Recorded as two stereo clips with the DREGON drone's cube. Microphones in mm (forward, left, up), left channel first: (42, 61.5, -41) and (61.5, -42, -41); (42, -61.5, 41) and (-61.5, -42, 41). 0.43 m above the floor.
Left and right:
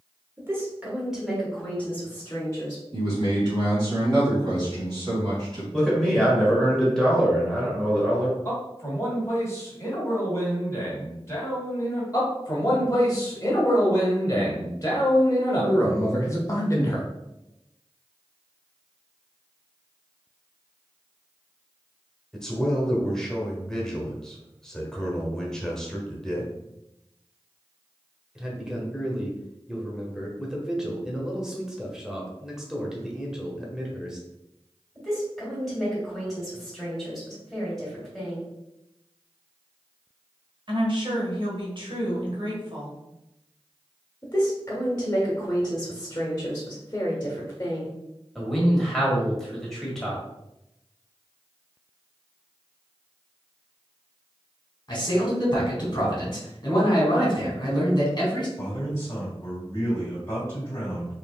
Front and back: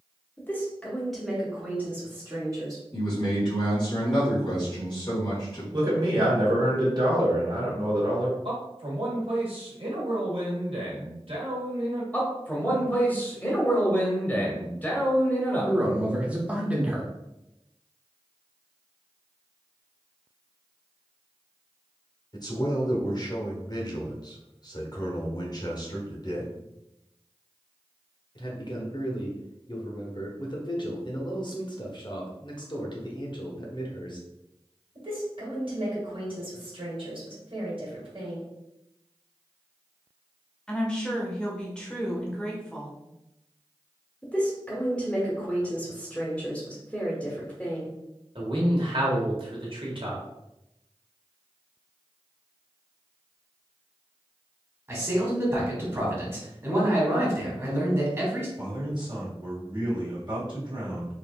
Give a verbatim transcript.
This going to make acquaintance with strangers. He was made to answer another question so much to Look at me, I've never earned a dollar, and I don't know that I'll ever. Up from one place in a whirlwind and down in a up from one place in a whirlwind and down in another. Her own mother has abandoned her. It had begun early, you'll remember, with a vigil in a little sweetstuff shop next door to the Angel at Midhurst. But this going to make acquaintance with strangers was a very different thing. And I'm sure he'll be true and grateful. But this going to make acquaintance with strangers was a very different thing. The wind howled through the treetop. I sailed in the bucket to Providence, and when I arrived there, I learned that every Father and son were really about to drown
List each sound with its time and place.
0.4 s a woman speaking: 55° right, 1.1 m; by 2.8 s 130° left, 1.3 m
2.9 s a man speaking: 45° right, 1.8 m
5.7 s a man speaking: 175° right, 1.7 m
8.4 s a man speaking: 160° left, 1.7 m
12.1 s a man speaking: 60° left, 1.1 m
15.7 s a man speaking: 105° left, 1.0 m
22.3 s a man speaking: 20° left, 1.1 m
28.4 s a man speaking: 5° left, 1.1 m
35.0 s a woman speaking: 170° right, 2 m
40.7 s a woman speaking: 90° right, 1.2 m
44.2 s a woman speaking: 60° left, 1.1 m
48.4 s a man speaking: 175° right, 1.6 m
54.9 s a man speaking: 115° left, 2.0 m
58.6 s a man speaking: 150° left, 1.6 m